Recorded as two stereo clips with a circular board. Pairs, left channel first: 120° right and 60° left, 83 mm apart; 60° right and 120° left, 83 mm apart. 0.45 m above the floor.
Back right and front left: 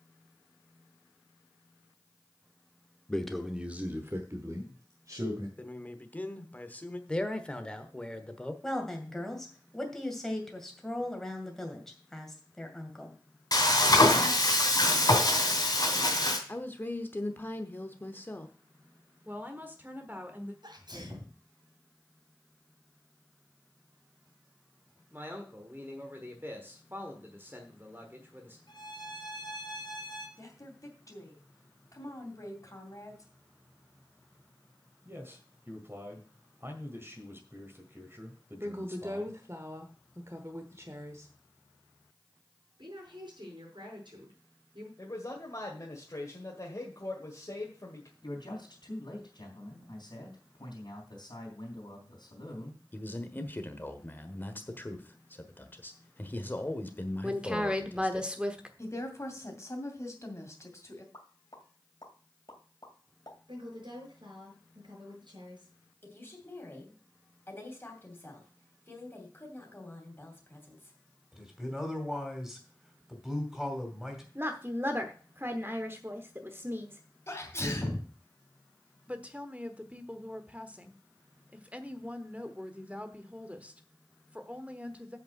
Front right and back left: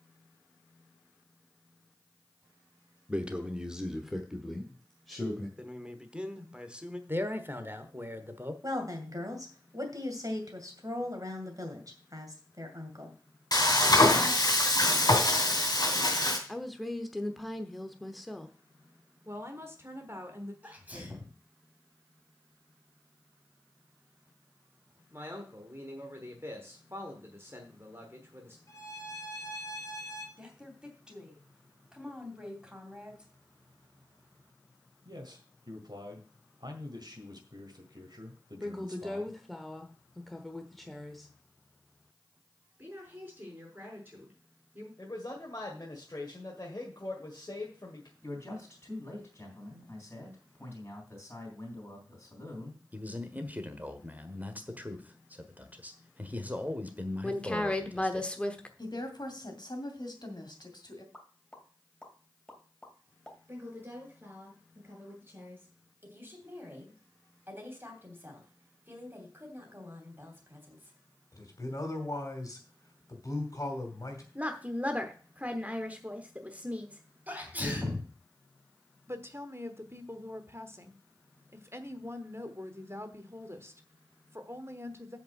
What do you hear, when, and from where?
3.1 s a man speaking: 175° left, 1.0 m; by 5.5 s 30° left, 2 m
5.6 s a man speaking: 175° right, 1.0 m
7.1 s a man speaking: 165° left, 1.0 m
8.6 s a woman speaking: 155° left, 2.5 m
13.5 s frying: 90° right, 2.5 m
16.5 s a woman speaking: 150° right, 0.8 m
19.2 s a woman speaking: 105° left, 1.6 m
20.6 s a sneeze: 50° left, 2.5 m
25.1 s a man speaking: 100° left, 1.5 m
28.7 s a violin: 105° right, 3 m
30.4 s a woman speaking: 160° right, 2.5 m
35.0 s a man speaking: 115° left, 1.6 m
38.6 s a woman speaking: 30° left, 1.0 m
42.8 s a woman speaking: 55° left, 5 m
45.0 s a man speaking: 90° right, 1.7 m
48.2 s a man speaking: 115° right, 3.5 m
52.9 s a man speaking: straight behind, 1.4 m
57.2 s a woman speaking: straight ahead, 1.0 m
58.8 s a woman speaking: 70° right, 2 m
61.1 s a pop: 135° right, 2.5 m
63.5 s a woman speaking: 60° left, 5 m
66.0 s a woman speaking: straight behind, 3 m
71.3 s a man speaking: 25° right, 2.5 m
74.3 s a woman speaking: 70° left, 1.0 m
77.3 s a sneeze: 175° right, 3 m
79.1 s a woman speaking: 115° left, 1.0 m